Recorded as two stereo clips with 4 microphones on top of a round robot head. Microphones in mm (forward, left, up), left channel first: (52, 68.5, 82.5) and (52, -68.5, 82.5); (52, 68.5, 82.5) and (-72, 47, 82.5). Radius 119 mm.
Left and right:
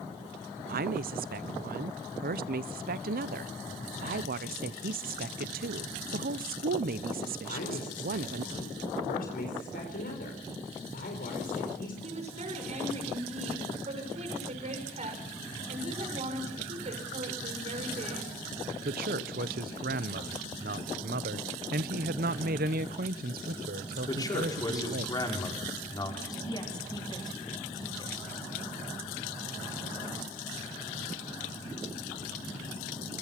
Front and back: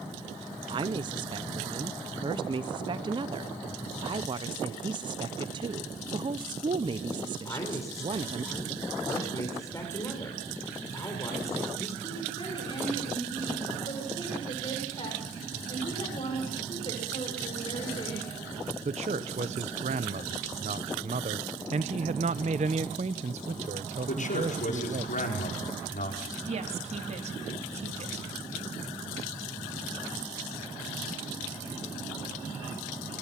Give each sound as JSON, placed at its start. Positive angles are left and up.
{"t": 0.7, "sound": "a woman speaking", "azimuth_deg": -110, "distance_m": 0.7}
{"t": 7.5, "sound": "a woman speaking", "azimuth_deg": 75, "distance_m": 4.5}
{"t": 12.0, "sound": "a woman speaking", "azimuth_deg": -50, "distance_m": 6.5}
{"t": 18.9, "sound": "a man speaking", "azimuth_deg": -120, "distance_m": 0.6}
{"t": 24.1, "sound": "a man speaking", "azimuth_deg": 25, "distance_m": 5.5}
{"t": 26.5, "sound": "a woman speaking", "azimuth_deg": 155, "distance_m": 2.5}